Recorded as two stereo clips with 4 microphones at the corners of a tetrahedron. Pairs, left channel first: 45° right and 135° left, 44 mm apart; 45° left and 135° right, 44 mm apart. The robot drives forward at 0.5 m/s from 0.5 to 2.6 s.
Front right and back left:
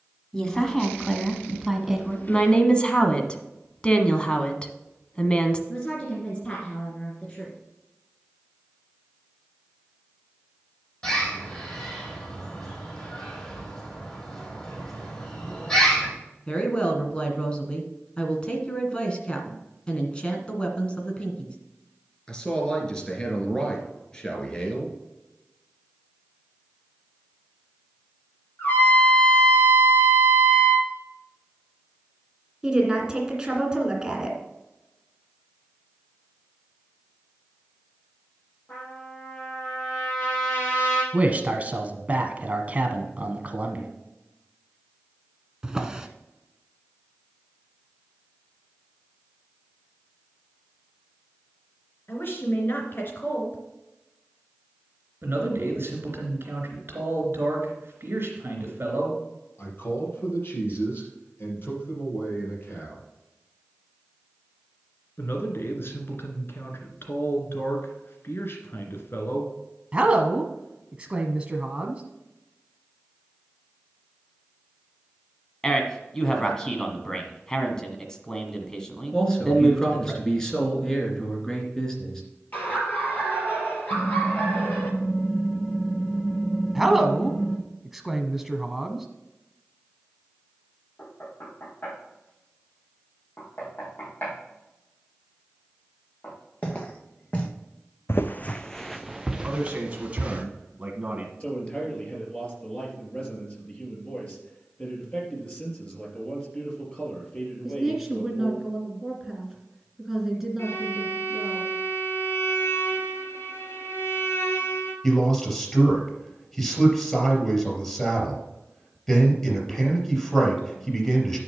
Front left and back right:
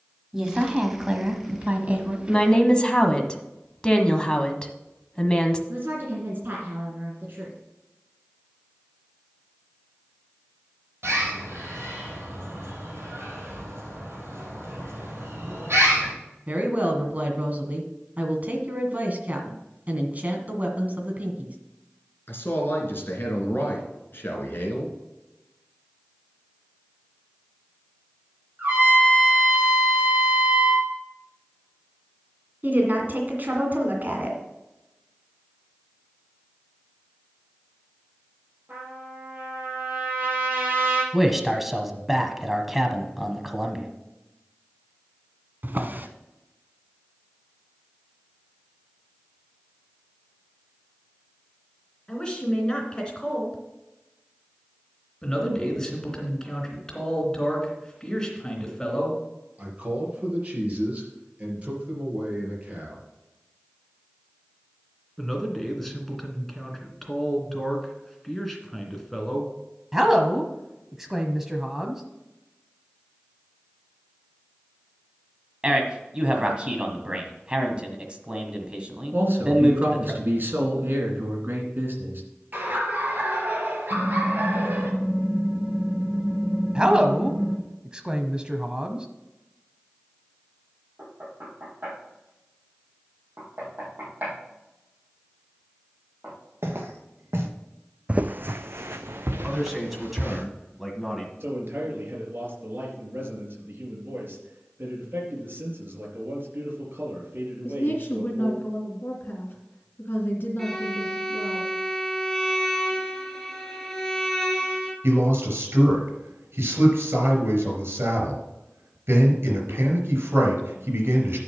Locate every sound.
0.3 s a woman speaking: 85° right, 1.3 m; by 2.2 s 150° right, 1.5 m
2.3 s a woman speaking: 5° right, 1.2 m
5.7 s a woman speaking: 110° right, 2 m
11.0 s a bird: 120° right, 4.5 m
16.5 s a woman speaking: 105° right, 2 m
22.3 s a man speaking: 25° left, 2.5 m
28.6 s a trumpet: 90° right, 5 m
32.6 s a woman speaking: 160° right, 2 m
38.7 s a trumpet: 95° right, 5.5 m
41.1 s a man speaking: 145° left, 1.2 m
45.6 s a drawer: 155° right, 0.9 m
52.1 s a woman speaking: 25° right, 3 m
55.2 s a man speaking: 115° left, 3 m
59.6 s a man speaking: 85° right, 4.5 m
65.2 s a man speaking: 40° right, 2 m
69.9 s a woman speaking: 155° left, 1.0 m
75.6 s a man speaking: 105° right, 1.6 m
79.1 s a man speaking: 120° right, 2.5 m
82.5 s laughter: 95° right, 4.5 m
83.9 s typing on a keyboard: 115° right, 4.5 m
86.8 s a woman speaking: 150° right, 1.0 m
91.0 s knocking: 95° right, 5 m
96.6 s footsteps: 110° right, 2.5 m
98.1 s footsteps: 80° right, 0.5 m; by 100.4 s 165° right, 1.7 m
99.4 s a man speaking: 140° left, 1.6 m
101.4 s a man speaking: 110° right, 3.5 m
107.6 s a woman speaking: 50° left, 3 m
110.6 s a violin: 35° right, 1.4 m
115.0 s a man speaking: 125° right, 3.5 m